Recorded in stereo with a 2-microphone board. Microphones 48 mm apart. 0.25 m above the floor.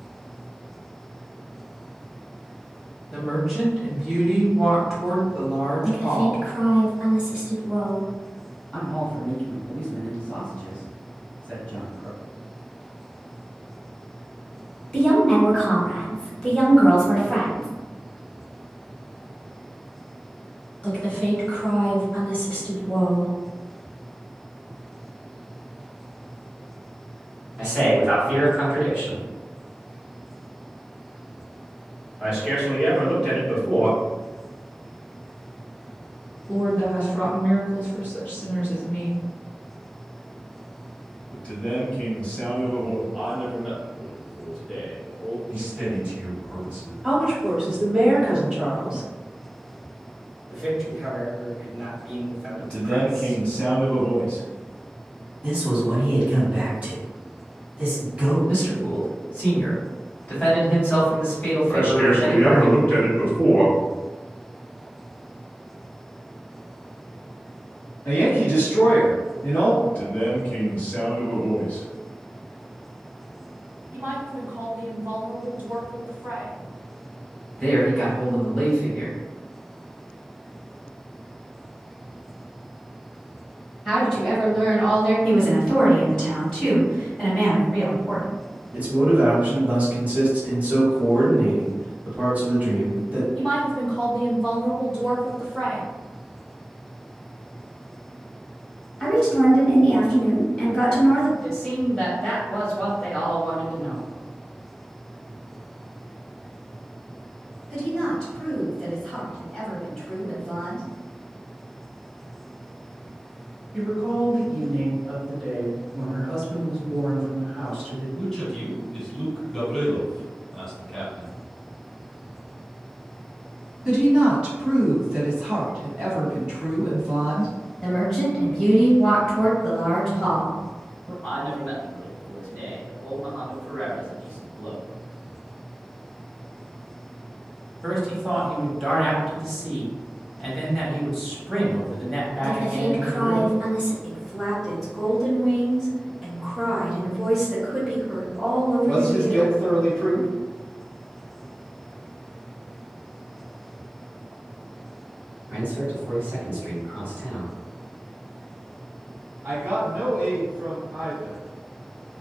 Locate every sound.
3.1 s a woman speaking: 5° right (ahead or behind), 1.0 m
5.8 s a woman speaking: 15° right (ahead or behind), 1.9 m
8.7 s a man speaking: 25° left (ahead or behind), 1.1 m
14.9 s a woman speaking: 15° left (ahead or behind), 1.0 m
20.8 s a woman speaking: 20° left (ahead or behind), 1.2 m
27.6 s a man speaking: 20° right (ahead or behind), 1.3 m
32.2 s a man speaking: 15° right (ahead or behind), 1.1 m
36.5 s a woman speaking: 35° left (ahead or behind), 1.7 m
41.3 s a man speaking: 25° left (ahead or behind), 1.0 m
43.1 s a man speaking: 5° right (ahead or behind), 1.0 m
45.5 s a man speaking: 20° right (ahead or behind), 1.6 m
47.0 s a woman speaking: 15° right (ahead or behind), 0.9 m
50.5 s a man speaking: 10° right (ahead or behind), 1.1 m
52.6 s a man speaking: 20° left (ahead or behind), 1.1 m
55.4 s a man speaking: 25° right (ahead or behind), 1.3 m
58.5 s a man speaking: 25° left (ahead or behind), 1.8 m
61.7 s a man speaking: 40° left (ahead or behind), 1.6 m
68.0 s a woman speaking: 50° left (ahead or behind), 1.5 m
69.8 s a man speaking: 25° left (ahead or behind), 1.3 m
73.9 s a woman speaking: 45° right (ahead or behind), 1.4 m
77.5 s a man speaking: 10° left (ahead or behind), 1.4 m
83.8 s a woman speaking: 10° left (ahead or behind), 1.5 m
85.2 s a woman speaking: 15° left (ahead or behind), 2.0 m
88.7 s a man speaking: 30° right (ahead or behind), 1.0 m
93.3 s a woman speaking: 5° left (ahead or behind), 1.6 m
99.0 s a woman speaking: 10° left (ahead or behind), 0.9 m
101.4 s a man speaking: 15° left (ahead or behind), 1.0 m
107.7 s a woman speaking: 15° left (ahead or behind), 1.5 m
113.7 s a woman speaking: 10° left (ahead or behind), 1.1 m
118.2 s a man speaking: 5° left (ahead or behind), 1.4 m
123.8 s a woman speaking: 15° right (ahead or behind), 1.7 m
127.8 s a woman speaking: 10° left (ahead or behind), 1.3 m
131.2 s a man speaking: 35° left (ahead or behind), 1.9 m
137.8 s a man speaking: 5° right (ahead or behind), 1.0 m
142.4 s a woman speaking: 20° right (ahead or behind), 0.9 m
144.0 s a woman speaking: centre (ahead or behind), 0.9 m
148.9 s a man speaking: 20° left (ahead or behind), 1.0 m
155.5 s a man speaking: 30° right (ahead or behind), 1.7 m
159.4 s a man speaking: 40° right (ahead or behind), 1.5 m